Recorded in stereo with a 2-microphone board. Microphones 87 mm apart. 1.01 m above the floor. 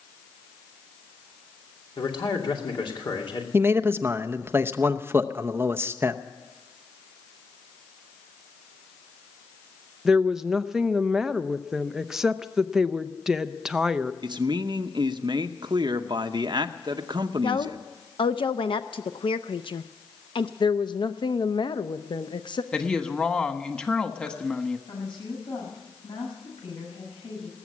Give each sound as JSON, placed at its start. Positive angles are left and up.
{"t": 2.0, "sound": "a man speaking", "side_deg": 75, "distance_m": 2.5}
{"t": 3.5, "sound": "a man speaking", "side_deg": -25, "distance_m": 0.7}
{"t": 10.1, "sound": "a woman speaking", "side_deg": -5, "distance_m": 0.6}
{"t": 14.2, "sound": "a man speaking", "side_deg": -60, "distance_m": 0.8}
{"t": 17.4, "sound": "a woman speaking", "side_deg": 75, "distance_m": 0.6}
{"t": 20.6, "sound": "a woman speaking", "side_deg": 60, "distance_m": 0.7}
{"t": 22.7, "sound": "a woman speaking", "side_deg": 10, "distance_m": 1.2}
{"t": 24.9, "sound": "a woman speaking", "side_deg": 85, "distance_m": 7.0}